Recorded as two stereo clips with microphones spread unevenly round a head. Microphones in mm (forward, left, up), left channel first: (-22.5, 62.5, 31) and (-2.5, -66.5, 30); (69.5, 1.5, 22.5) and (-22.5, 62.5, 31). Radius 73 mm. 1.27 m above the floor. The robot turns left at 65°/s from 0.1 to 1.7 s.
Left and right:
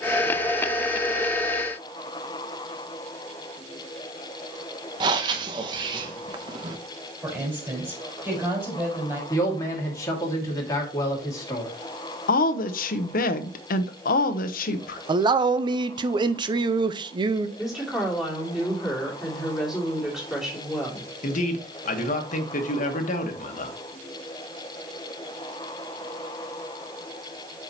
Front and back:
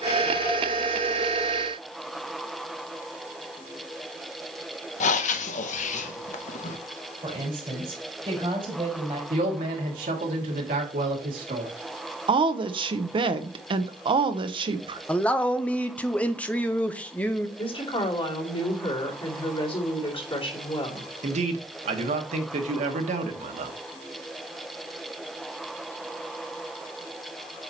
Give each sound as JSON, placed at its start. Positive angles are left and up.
{"t": 5.0, "sound": "breathing", "azimuth_deg": -20, "distance_m": 0.7}
{"t": 7.2, "sound": "a woman speaking", "azimuth_deg": -155, "distance_m": 4.5}
{"t": 9.3, "sound": "a man speaking", "azimuth_deg": 165, "distance_m": 2.0}
{"t": 12.3, "sound": "a woman speaking", "azimuth_deg": 100, "distance_m": 0.8}
{"t": 15.1, "sound": "a man speaking", "azimuth_deg": -95, "distance_m": 0.6}
{"t": 17.6, "sound": "a woman speaking", "azimuth_deg": 5, "distance_m": 3.0}
{"t": 21.2, "sound": "a man speaking", "azimuth_deg": 130, "distance_m": 1.4}